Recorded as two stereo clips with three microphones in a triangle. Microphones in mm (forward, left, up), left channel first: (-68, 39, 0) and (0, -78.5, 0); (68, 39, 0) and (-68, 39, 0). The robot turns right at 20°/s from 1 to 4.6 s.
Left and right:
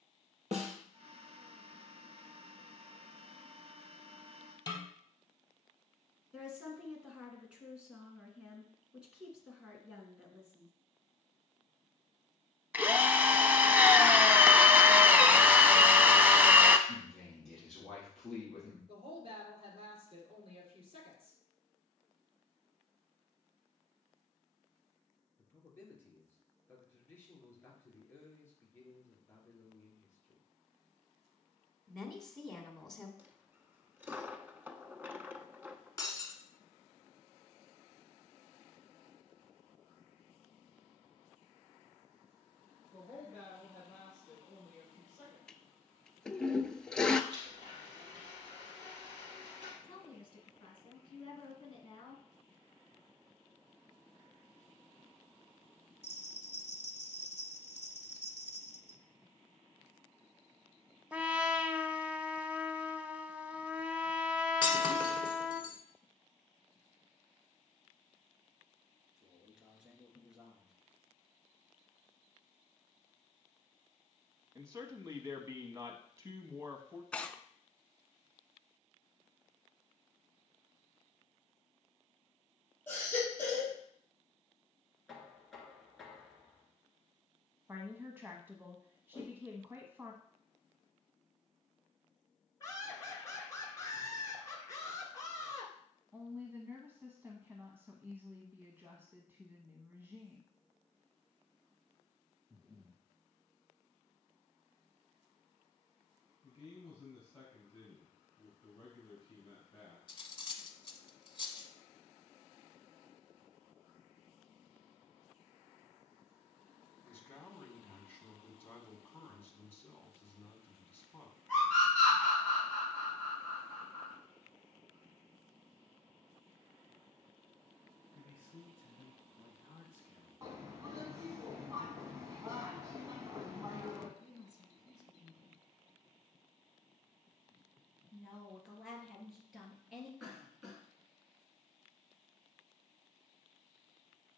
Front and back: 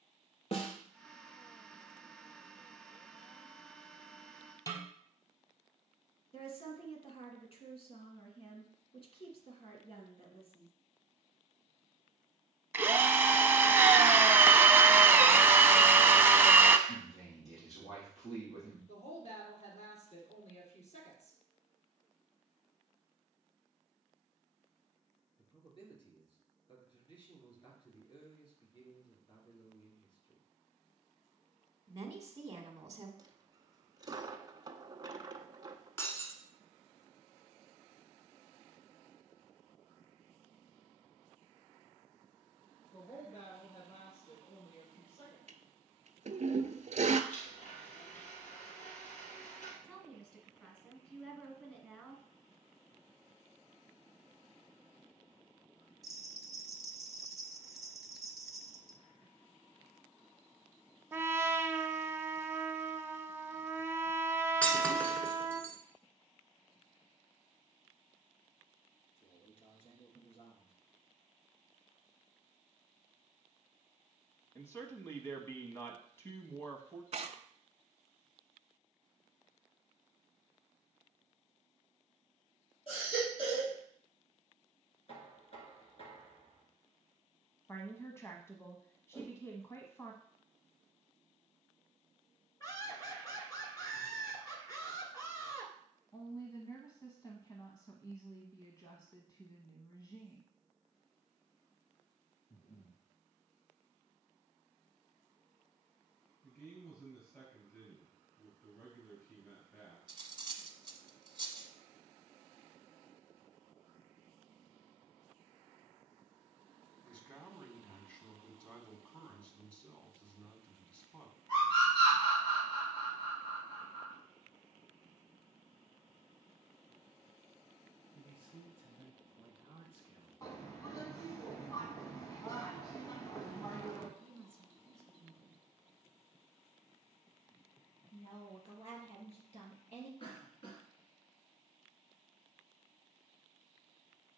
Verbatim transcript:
There is something at the heart of a true song or hymn which keeps the heart young that listens. In vain did his wife plead with him. The whole battle had lasted only a few seconds. The probability is that the tradition goes back to the earliest beginnings of Babylonian history. Many sea animals have... The whole battle had lasted only a few seconds. Tell me, Mister Professor, do you ever open it now? And certainly there be not two more fortunate. Finding her tractable, she became quite fond. Only the nervous system cannot so easily be adjusted to the new regime. Mm-hmm. The game was in the second inning, with the regular team at bat. Discovering action of the tidal currents themselves is not to be despised. It be sweet to make my heart skill. No, the lad hadn't done any...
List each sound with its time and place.
0.5 s a snare drum: 35° right, 1.8 m
4.7 s a snare drum: 65° left, 1.7 m
6.3 s a woman speaking: 20° left, 2 m
12.7 s a drill: 125° right, 0.6 m
16.9 s a man speaking: 35° left, 4.5 m
18.9 s a woman speaking: 20° right, 3 m
25.4 s a man speaking: 50° left, 3 m
31.9 s a woman speaking: 155° right, 1.1 m
33.2 s a dropped coin: 135° right, 0.7 m
36.0 s breaking glass: 70° left, 1.2 m
42.9 s a woman speaking: 30° left, 4.5 m
45.5 s a toilet flushing: 155° right, 0.7 m
47.3 s a blender: 5° right, 3 m
49.8 s a woman speaking: 85° left, 2.5 m
56.0 s a bell: 90° left, 0.6 m
61.1 s a trumpet: 130° right, 0.6 m
64.6 s breaking glass: 80° left, 1.4 m
69.2 s a man speaking: 25° left, 2.5 m
74.5 s a man speaking: 40° right, 1.1 m
77.1 s tearing paper: 160° right, 0.6 m
82.9 s a baby crying: 45° left, 4.5 m
85.1 s knocking: 30° left, 2.5 m
87.7 s a woman speaking: 20° right, 1.0 m
89.1 s a whoosh: 65° left, 4 m
92.6 s laughter: 60° left, 2.5 m
96.1 s a woman speaking: 5° right, 1.1 m
102.5 s breathing: straight ahead, 1.3 m
106.4 s a man speaking: 65° left, 4 m
110.1 s cutlery clinking: 145° left, 1.1 m
117.0 s a man speaking: 70° left, 1.7 m
121.5 s a scream: 45° left, 3 m
128.1 s a man speaking: 45° left, 4.5 m
130.4 s a bird: 30° right, 1.3 m
134.2 s a woman speaking: 80° left, 2 m
138.1 s a woman speaking: 25° left, 3 m
140.2 s a cough: 30° left, 2.5 m